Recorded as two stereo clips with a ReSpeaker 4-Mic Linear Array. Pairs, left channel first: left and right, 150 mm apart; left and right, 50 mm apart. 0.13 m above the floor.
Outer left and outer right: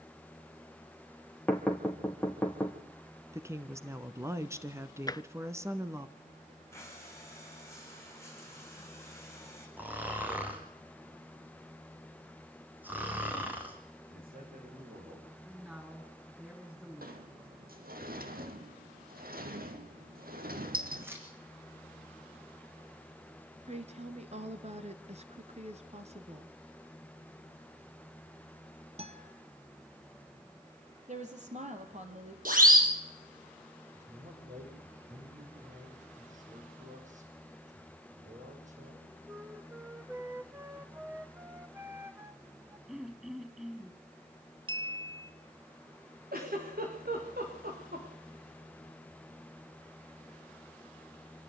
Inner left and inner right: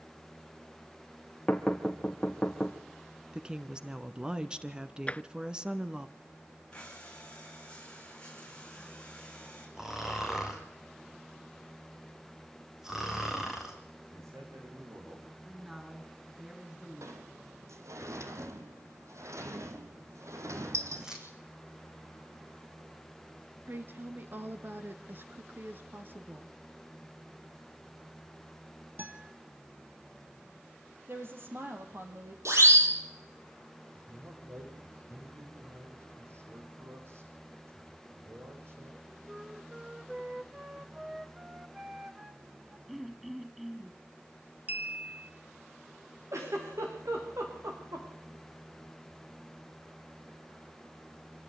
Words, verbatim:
The king was now obliged to have David for a son-in-law. Please tell me all about it as quickly as possible. There was a smile upon Louis.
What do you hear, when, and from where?
1.5 s knocking: 10° left (ahead or behind), 2.5 m
3.3 s a woman speaking: 20° right (ahead or behind), 1.3 m
5.1 s tapping: 25° left (ahead or behind), 0.5 m
6.7 s breathing: 20° left (ahead or behind), 7 m
9.8 s snoring: 10° right (ahead or behind), 5 m
14.1 s a man speaking: 75° right (ahead or behind), 9.5 m
15.4 s a woman speaking: 10° right (ahead or behind), 5.5 m
17.0 s a sliding door: 80° right, 2.5 m
21.0 s keys jangling: 15° right (ahead or behind), 5.5 m
23.6 s a woman speaking: 45° right (ahead or behind), 1.8 m
29.0 s a guitar: 40° right (ahead or behind), 2 m
31.1 s a woman speaking: 50° right (ahead or behind), 4 m
32.5 s a siren: 70° right (ahead or behind), 7 m
33.9 s a man speaking: 55° right (ahead or behind), 7 m
39.3 s a flute: 15° right (ahead or behind), 1.7 m
42.9 s throat clearing: 5° right (ahead or behind), 5 m
44.7 s a clink: 35° right (ahead or behind), 2 m
46.3 s a giggle: 85° right, 7 m